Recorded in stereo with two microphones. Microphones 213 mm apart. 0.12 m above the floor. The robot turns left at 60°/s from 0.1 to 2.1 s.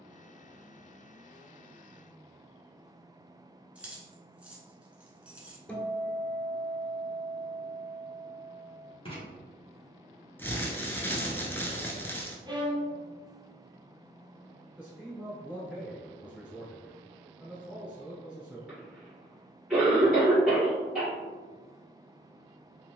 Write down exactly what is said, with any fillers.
The scheme of blockade was resorted, and a falsehood was assumed.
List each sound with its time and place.
3.8 s keys jangling: 5° right (ahead or behind), 0.8 m
5.7 s a guitar: 5° left (ahead or behind), 0.7 m
9.1 s writing: 25° left (ahead or behind), 1.6 m
10.4 s crumpling: 10° left (ahead or behind), 0.6 m
12.5 s a violin: 20° right (ahead or behind), 0.6 m
14.8 s a man speaking: 5° right (ahead or behind), 1.2 m
18.7 s a cough: 5° right (ahead or behind), 1.7 m